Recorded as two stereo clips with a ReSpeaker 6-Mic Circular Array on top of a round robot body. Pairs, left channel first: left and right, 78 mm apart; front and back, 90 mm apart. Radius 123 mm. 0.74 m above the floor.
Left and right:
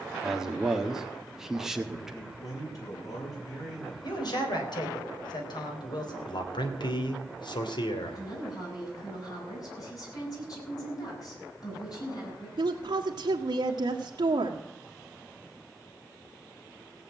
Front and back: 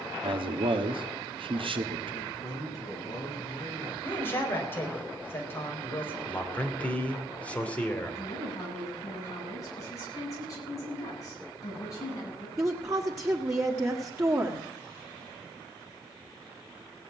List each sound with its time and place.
0.2 s a man speaking: 175° right, 1.5 m
2.1 s a man speaking: 50° left, 9.5 m
4.0 s a man speaking: 65° left, 4.5 m
6.2 s a man speaking: 75° left, 2.5 m
8.2 s a woman speaking: 50° left, 9 m
12.6 s a woman speaking: 120° right, 1.8 m